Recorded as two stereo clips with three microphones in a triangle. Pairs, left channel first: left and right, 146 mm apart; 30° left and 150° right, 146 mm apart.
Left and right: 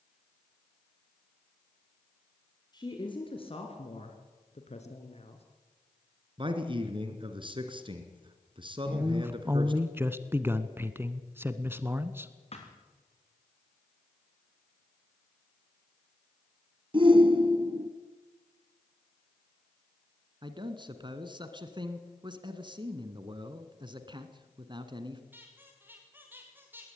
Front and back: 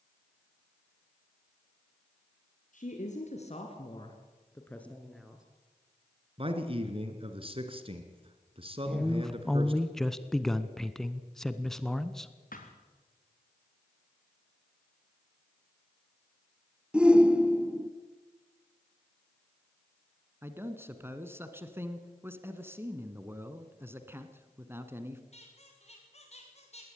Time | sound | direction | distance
2.7 | a woman speaking | 35° left | 3.5 m
6.4 | a man speaking | 125° right | 2 m
8.9 | a man speaking | 50° right | 1.0 m
12.5 | a thud | 45° left | 3.5 m
16.9 | a shout | 70° right | 1.2 m
20.4 | a man speaking | 90° right | 1.7 m
25.3 | a squeak | 15° right | 5.5 m